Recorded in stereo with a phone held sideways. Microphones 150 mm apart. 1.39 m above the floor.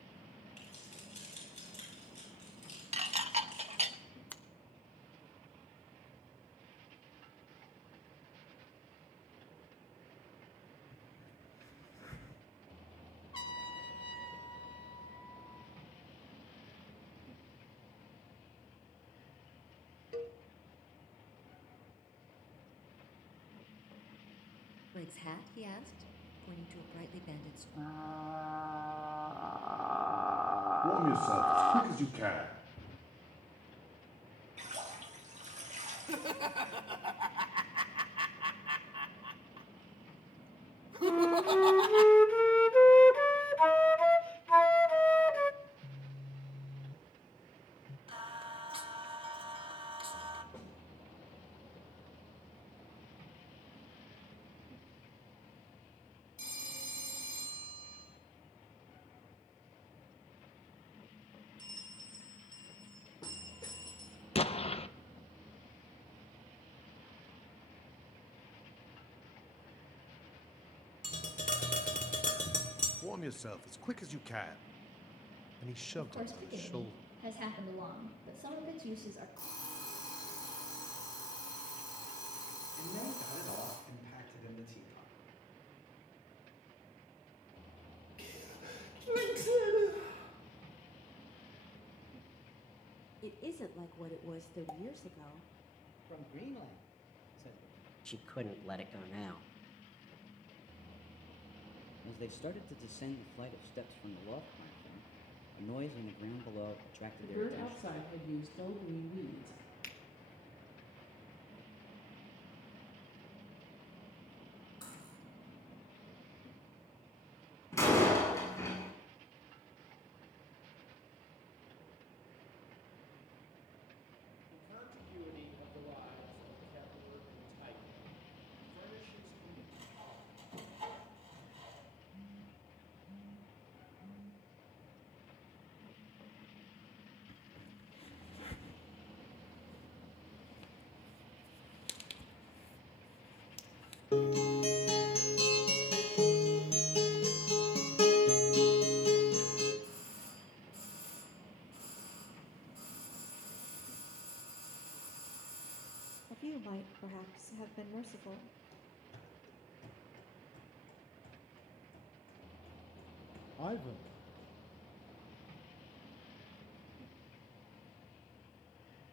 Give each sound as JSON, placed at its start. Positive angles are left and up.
{"t": 0.6, "sound": "keys jangling", "side_deg": 55, "distance_m": 7.0}
{"t": 2.9, "sound": "dishes clattering", "side_deg": -45, "distance_m": 0.8}
{"t": 4.3, "sound": "a finger snap", "side_deg": 10, "distance_m": 0.7}
{"t": 10.9, "sound": "a crack", "side_deg": 20, "distance_m": 3.5}
{"t": 13.3, "sound": "a trumpet", "side_deg": 35, "distance_m": 1.7}
{"t": 20.1, "sound": "a cowbell", "side_deg": -80, "distance_m": 1.6}
{"t": 24.9, "sound": "a woman speaking", "side_deg": 70, "distance_m": 1.1}
{"t": 27.8, "sound": "frying", "side_deg": -5, "distance_m": 1.4}
{"t": 30.8, "sound": "a man speaking", "side_deg": -15, "distance_m": 2.5}
{"t": 32.8, "sound": "a drawer", "side_deg": 50, "distance_m": 1.2}
{"t": 34.6, "sound": "a splash", "side_deg": -55, "distance_m": 1.5}
{"t": 36.1, "sound": "laughter", "side_deg": -35, "distance_m": 1.3}
{"t": 41.0, "sound": "a flute", "side_deg": 10, "distance_m": 0.5}
{"t": 45.6, "sound": "a phone buzzing", "side_deg": 30, "distance_m": 0.5}
{"t": 48.1, "sound": "singing", "side_deg": -40, "distance_m": 1.0}
{"t": 50.5, "sound": "a snare drum", "side_deg": 15, "distance_m": 7.5}
{"t": 56.4, "sound": "a phone ringing", "side_deg": 65, "distance_m": 5.5}
{"t": 61.6, "sound": "a bell", "side_deg": 30, "distance_m": 2.5}
{"t": 64.3, "sound": "an explosion", "side_deg": 45, "distance_m": 0.6}
{"t": 71.0, "sound": "tapping", "side_deg": 70, "distance_m": 3.0}
{"t": 73.0, "sound": "a man speaking", "side_deg": 0, "distance_m": 0.6}
{"t": 76.0, "sound": "a woman speaking", "side_deg": -75, "distance_m": 2.0}
{"t": 79.4, "sound": "an alarm clock", "side_deg": 30, "distance_m": 8.5}
{"t": 82.8, "sound": "a man speaking", "side_deg": 85, "distance_m": 4.5}
{"t": 88.2, "sound": "a sneeze", "side_deg": -80, "distance_m": 2.0}
{"t": 93.2, "sound": "a woman speaking", "side_deg": 20, "distance_m": 1.0}
{"t": 94.7, "sound": "a pop", "side_deg": 20, "distance_m": 0.8}
{"t": 96.1, "sound": "a man speaking", "side_deg": 50, "distance_m": 1.9}
{"t": 98.0, "sound": "a man speaking", "side_deg": 5, "distance_m": 0.9}
{"t": 102.0, "sound": "a man speaking", "side_deg": 55, "distance_m": 0.7}
{"t": 107.2, "sound": "a woman speaking", "side_deg": 85, "distance_m": 2.0}
{"t": 109.8, "sound": "a finger snap", "side_deg": 75, "distance_m": 1.5}
{"t": 114.8, "sound": "cutlery clinking", "side_deg": 35, "distance_m": 4.0}
{"t": 117.7, "sound": "a door slam", "side_deg": 20, "distance_m": 7.5}
{"t": 124.5, "sound": "a man speaking", "side_deg": -80, "distance_m": 5.0}
{"t": 129.7, "sound": "sawing", "side_deg": -45, "distance_m": 4.5}
{"t": 132.1, "sound": "a phone buzzing", "side_deg": -20, "distance_m": 4.0}
{"t": 137.3, "sound": "a crack", "side_deg": 40, "distance_m": 0.9}
{"t": 144.1, "sound": "a guitar", "side_deg": 40, "distance_m": 1.8}
{"t": 149.8, "sound": "a doorbell", "side_deg": -45, "distance_m": 4.0}
{"t": 156.3, "sound": "a woman speaking", "side_deg": 45, "distance_m": 0.8}
{"t": 158.7, "sound": "running footsteps", "side_deg": 45, "distance_m": 3.0}
{"t": 163.6, "sound": "a man speaking", "side_deg": 35, "distance_m": 0.6}